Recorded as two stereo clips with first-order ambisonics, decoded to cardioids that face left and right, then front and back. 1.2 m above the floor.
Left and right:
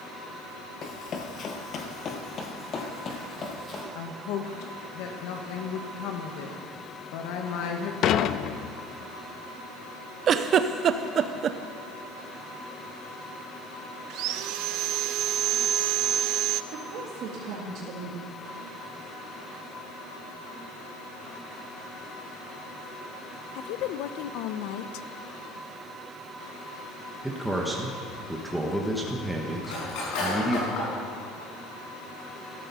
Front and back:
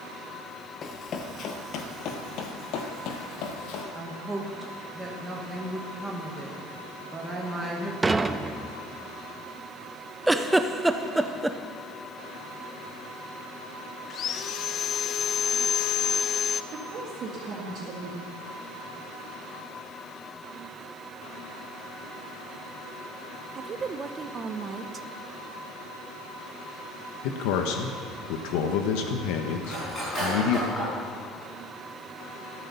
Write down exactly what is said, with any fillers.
I hoped that nothing would come of it, but I might have done. Of course it happened to me. Have you been working all night? Kit Carson, with twelve of his companions, immediately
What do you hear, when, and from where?
0.8 s running footsteps: 45° left, 1.5 m; by 3.9 s 25° left, 3 m
4.0 s a woman speaking: 95° left, 1.5 m
8.0 s dishes clattering: 105° left, 0.5 m
10.3 s a giggle: 100° right, 0.6 m
14.1 s sawing: 55° right, 0.6 m
16.7 s a woman speaking: 130° right, 1.8 m
23.6 s a woman speaking: 115° left, 0.8 m
27.2 s a man speaking: 5° right, 1.2 m
29.6 s cutlery clinking: 70° left, 7.5 m